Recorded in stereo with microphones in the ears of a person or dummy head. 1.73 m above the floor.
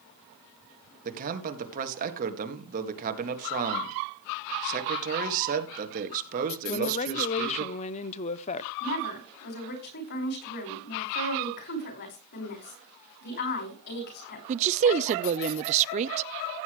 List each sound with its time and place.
1.1 s a man speaking: 45° right (ahead or behind), 1.9 m
6.7 s a woman speaking: 35° left (ahead or behind), 0.6 m
8.8 s a woman speaking: 60° left (ahead or behind), 5 m
14.5 s a woman speaking: 40° right (ahead or behind), 0.6 m